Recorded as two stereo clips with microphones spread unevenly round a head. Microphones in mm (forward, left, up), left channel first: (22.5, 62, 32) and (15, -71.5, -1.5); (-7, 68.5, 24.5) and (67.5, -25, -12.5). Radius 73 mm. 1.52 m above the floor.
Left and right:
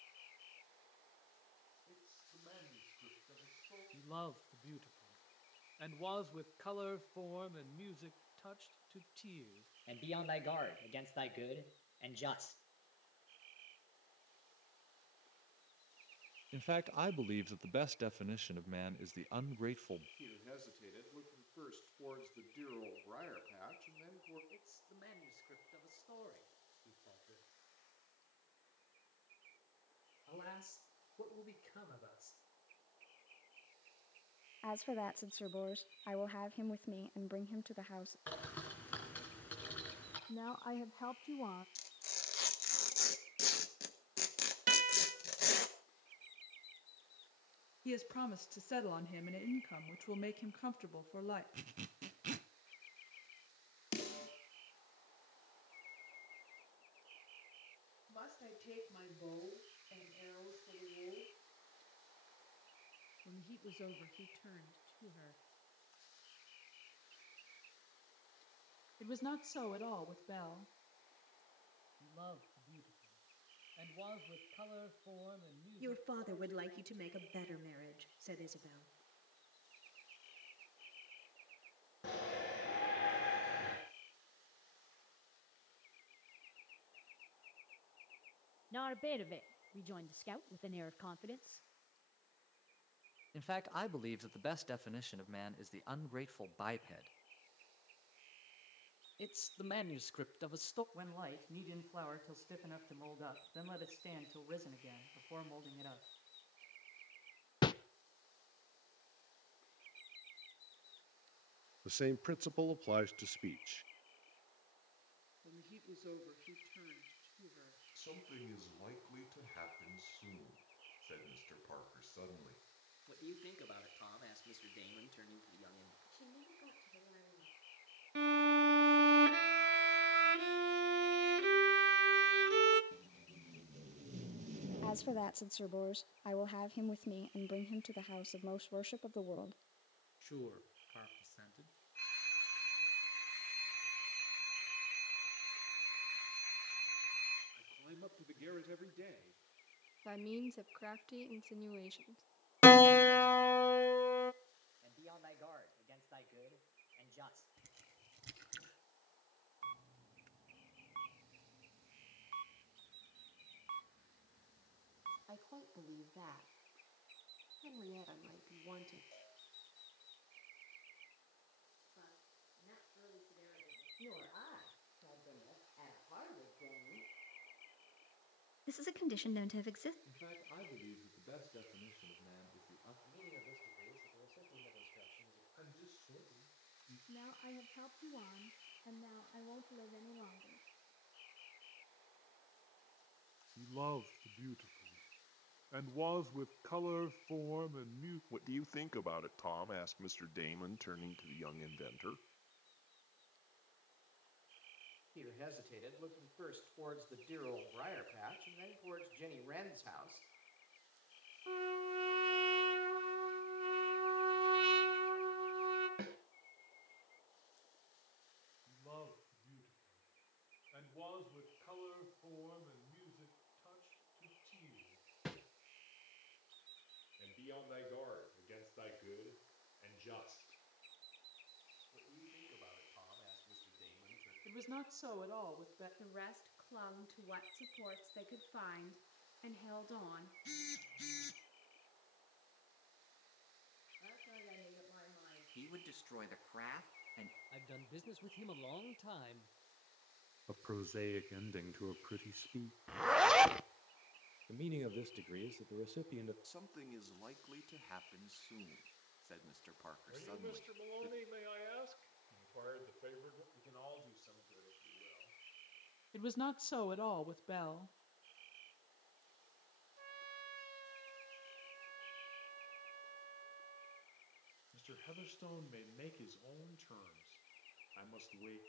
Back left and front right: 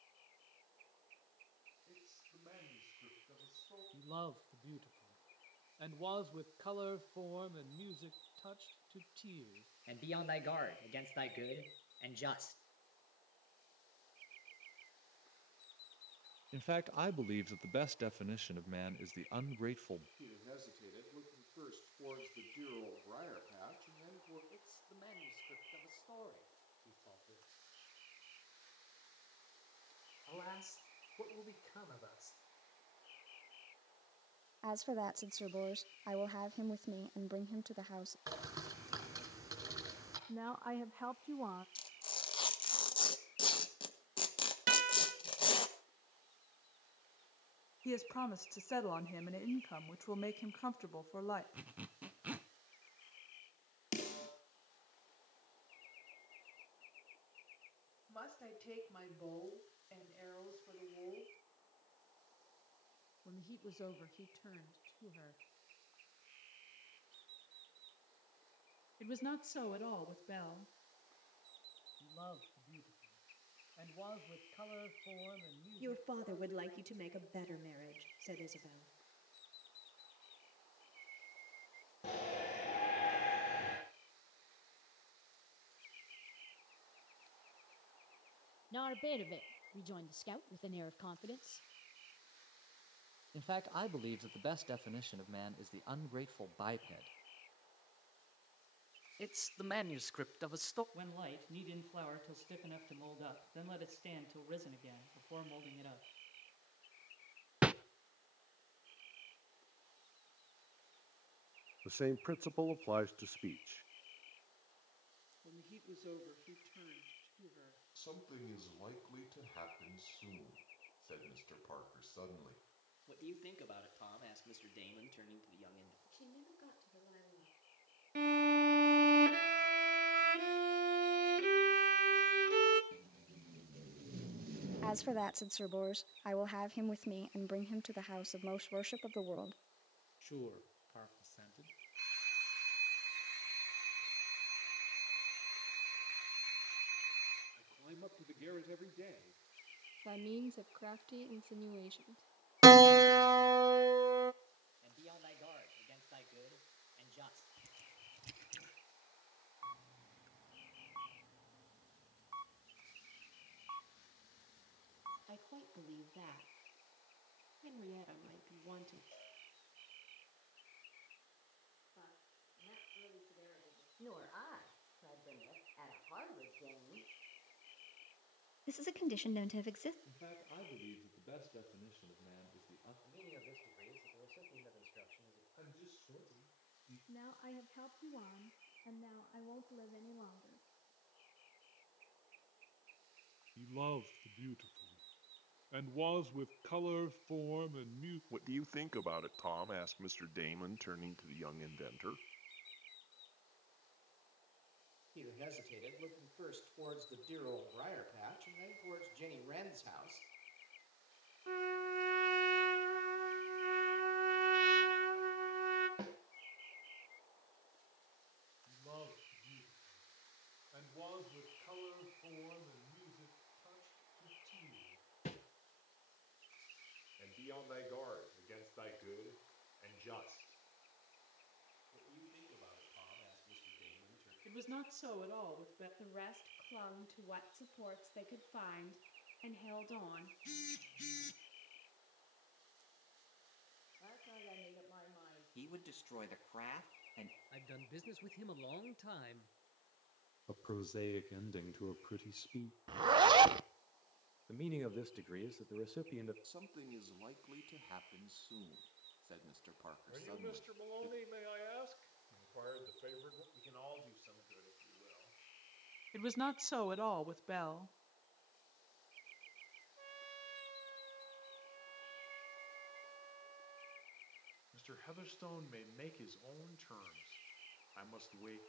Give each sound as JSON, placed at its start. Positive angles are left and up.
{"t": 1.9, "sound": "a man speaking", "azimuth_deg": 10, "distance_m": 5.5}
{"t": 3.9, "sound": "a man speaking", "azimuth_deg": 5, "distance_m": 1.3}
{"t": 9.9, "sound": "a man speaking", "azimuth_deg": 140, "distance_m": 2.0}
{"t": 16.5, "sound": "a man speaking", "azimuth_deg": -70, "distance_m": 0.5}
{"t": 20.2, "sound": "a man speaking", "azimuth_deg": 5, "distance_m": 3.5}
{"t": 24.5, "sound": "a man speaking", "azimuth_deg": 80, "distance_m": 4.0}
{"t": 30.3, "sound": "a man speaking", "azimuth_deg": 65, "distance_m": 6.5}
{"t": 34.6, "sound": "a woman speaking", "azimuth_deg": 15, "distance_m": 0.7}
{"t": 38.3, "sound": "a bird", "azimuth_deg": 15, "distance_m": 3.5}
{"t": 40.3, "sound": "a woman speaking", "azimuth_deg": 20, "distance_m": 0.6}
{"t": 41.8, "sound": "tearing paper", "azimuth_deg": 85, "distance_m": 1.4}
{"t": 44.7, "sound": "a guitar", "azimuth_deg": -70, "distance_m": 1.9}
{"t": 47.9, "sound": "a woman speaking", "azimuth_deg": 60, "distance_m": 2.0}
{"t": 51.5, "sound": "a zipper", "azimuth_deg": -130, "distance_m": 0.5}
{"t": 53.9, "sound": "a snare drum", "azimuth_deg": 110, "distance_m": 7.5}
{"t": 58.1, "sound": "a woman speaking", "azimuth_deg": 50, "distance_m": 9.5}
{"t": 63.2, "sound": "a woman speaking", "azimuth_deg": 70, "distance_m": 1.5}
{"t": 69.0, "sound": "a woman speaking", "azimuth_deg": 150, "distance_m": 1.9}
{"t": 72.0, "sound": "a man speaking", "azimuth_deg": -155, "distance_m": 2.0}
{"t": 75.8, "sound": "a woman speaking", "azimuth_deg": -95, "distance_m": 3.0}
{"t": 82.0, "sound": "a shout", "azimuth_deg": 95, "distance_m": 6.0}
{"t": 88.7, "sound": "a woman speaking", "azimuth_deg": 150, "distance_m": 0.7}
{"t": 93.3, "sound": "a man speaking", "azimuth_deg": -5, "distance_m": 1.2}
{"t": 99.2, "sound": "a man speaking", "azimuth_deg": 40, "distance_m": 1.0}
{"t": 100.9, "sound": "a man speaking", "azimuth_deg": -25, "distance_m": 3.0}
{"t": 107.6, "sound": "a whoosh", "azimuth_deg": 35, "distance_m": 0.5}
{"t": 111.8, "sound": "a man speaking", "azimuth_deg": -125, "distance_m": 0.5}
{"t": 115.4, "sound": "a woman speaking", "azimuth_deg": -80, "distance_m": 4.0}
{"t": 118.0, "sound": "a man speaking", "azimuth_deg": 80, "distance_m": 5.5}
{"t": 123.1, "sound": "a man speaking", "azimuth_deg": 105, "distance_m": 3.5}
{"t": 126.0, "sound": "a woman speaking", "azimuth_deg": 115, "distance_m": 8.0}
{"t": 128.2, "sound": "a violin", "azimuth_deg": -95, "distance_m": 1.5}
{"t": 132.9, "sound": "tape being pulled", "azimuth_deg": -60, "distance_m": 1.7}
{"t": 134.8, "sound": "a woman speaking", "azimuth_deg": 35, "distance_m": 0.7}
{"t": 140.2, "sound": "a man speaking", "azimuth_deg": 100, "distance_m": 2.5}
{"t": 141.9, "sound": "a phone ringing", "azimuth_deg": 15, "distance_m": 9.5}
{"t": 147.5, "sound": "a man speaking", "azimuth_deg": -85, "distance_m": 4.0}
{"t": 150.1, "sound": "a woman speaking", "azimuth_deg": -5, "distance_m": 1.2}
{"t": 152.6, "sound": "a piano", "azimuth_deg": 15, "distance_m": 0.7}
{"t": 154.8, "sound": "a man speaking", "azimuth_deg": -25, "distance_m": 3.5}
{"t": 157.6, "sound": "a crack", "azimuth_deg": -100, "distance_m": 4.0}
{"t": 159.6, "sound": "a camera shutter", "azimuth_deg": -110, "distance_m": 0.5}
{"t": 165.3, "sound": "a woman speaking", "azimuth_deg": -25, "distance_m": 3.0}
{"t": 169.1, "sound": "a cowbell", "azimuth_deg": 115, "distance_m": 9.0}
{"t": 171.9, "sound": "a woman speaking", "azimuth_deg": 75, "distance_m": 6.5}
{"t": 174.0, "sound": "a woman speaking", "azimuth_deg": 45, "distance_m": 6.0}
{"t": 178.7, "sound": "a woman speaking", "azimuth_deg": 100, "distance_m": 1.1}
{"t": 180.1, "sound": "a man speaking", "azimuth_deg": 110, "distance_m": 3.5}
{"t": 183.0, "sound": "a man speaking", "azimuth_deg": 50, "distance_m": 7.0}
{"t": 185.6, "sound": "a man speaking", "azimuth_deg": 90, "distance_m": 7.0}
{"t": 187.1, "sound": "a woman speaking", "azimuth_deg": 125, "distance_m": 1.9}
{"t": 193.6, "sound": "a man speaking", "azimuth_deg": -20, "distance_m": 0.7}
{"t": 198.3, "sound": "a man speaking", "azimuth_deg": 15, "distance_m": 0.7}
{"t": 205.2, "sound": "a man speaking", "azimuth_deg": -15, "distance_m": 4.5}
{"t": 211.5, "sound": "a trumpet", "azimuth_deg": -40, "distance_m": 3.0}
{"t": 216.0, "sound": "a snare drum", "azimuth_deg": -115, "distance_m": 3.0}
{"t": 218.7, "sound": "a man speaking", "azimuth_deg": 10, "distance_m": 9.5}
{"t": 225.2, "sound": "a whoosh", "azimuth_deg": 180, "distance_m": 1.6}
{"t": 227.2, "sound": "a man speaking", "azimuth_deg": 55, "distance_m": 5.0}
{"t": 231.9, "sound": "a man speaking", "azimuth_deg": -20, "distance_m": 6.5}
{"t": 234.4, "sound": "a woman speaking", "azimuth_deg": -30, "distance_m": 4.5}
{"t": 236.0, "sound": "a woman speaking", "azimuth_deg": 105, "distance_m": 3.5}
{"t": 240.4, "sound": "a phone buzzing", "azimuth_deg": 105, "distance_m": 1.4}
{"t": 244.0, "sound": "a woman speaking", "azimuth_deg": 75, "distance_m": 5.0}
{"t": 245.6, "sound": "a man speaking", "azimuth_deg": 95, "distance_m": 2.5}
{"t": 247.5, "sound": "a man speaking", "azimuth_deg": 140, "distance_m": 1.2}
{"t": 250.5, "sound": "a man speaking", "azimuth_deg": -165, "distance_m": 0.9}
{"t": 252.9, "sound": "a zipper", "azimuth_deg": 5, "distance_m": 0.5}
{"t": 254.5, "sound": "a man speaking", "azimuth_deg": -145, "distance_m": 1.2}
{"t": 256.4, "sound": "a man speaking", "azimuth_deg": 0, "distance_m": 2.5}
{"t": 260.1, "sound": "a man speaking", "azimuth_deg": -65, "distance_m": 4.5}
{"t": 263.5, "sound": "a man speaking", "azimuth_deg": 25, "distance_m": 7.5}
{"t": 266.1, "sound": "a woman speaking", "azimuth_deg": 30, "distance_m": 1.3}
{"t": 270.0, "sound": "a trumpet", "azimuth_deg": -95, "distance_m": 1.8}
{"t": 274.7, "sound": "a man speaking", "azimuth_deg": 45, "distance_m": 2.5}